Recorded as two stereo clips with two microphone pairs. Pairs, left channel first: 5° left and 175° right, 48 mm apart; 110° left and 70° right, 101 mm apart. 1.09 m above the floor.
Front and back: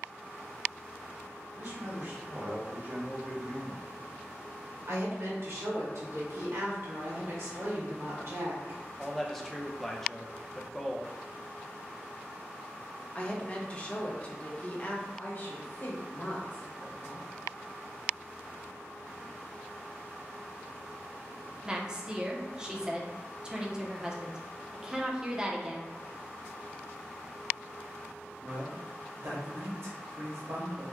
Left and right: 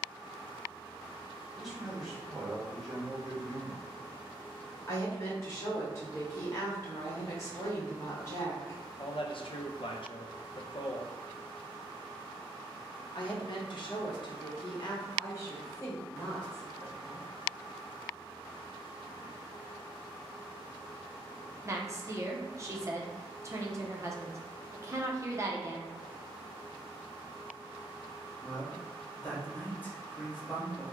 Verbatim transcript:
You should never spoil the general review. I had meant to show it to Dickie after I had explained about Jack. All that is true, replied Joe, but gold. I had meant to show it to Dickie after. I should think not. Max, dear, she said, turning to her husband, I cannot hear that again. Well, that night, Prince Bumble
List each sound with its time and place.
1.5 s a man speaking: 160° right, 1.4 m
4.9 s a woman speaking: 170° left, 1.3 m
9.0 s a man speaking: 90° left, 0.5 m
13.2 s a woman speaking: 70° left, 0.7 m
15.2 s a woman speaking: 55° left, 1.2 m
21.6 s a woman speaking: 105° right, 0.6 m
28.4 s a man speaking: straight behind, 1.1 m